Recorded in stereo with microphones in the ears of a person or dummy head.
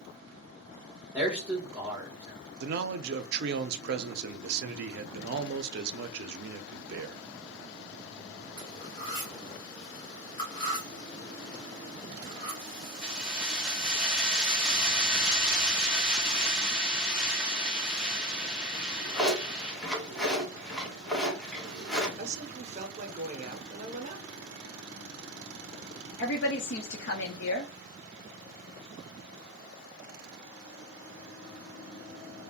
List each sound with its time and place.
1.1 s a man speaking: 5° right (ahead or behind), 1.0 m
2.6 s a man speaking: 65° right (ahead or behind), 0.5 m
8.6 s cutlery clinking: 25° left (ahead or behind), 0.8 m
12.6 s keys jangling: 5° right (ahead or behind), 1.3 m
18.7 s a drawer: 5° left (ahead or behind), 0.9 m
22.2 s a woman speaking: 40° right (ahead or behind), 0.7 m
26.2 s a woman speaking: 60° left (ahead or behind), 0.7 m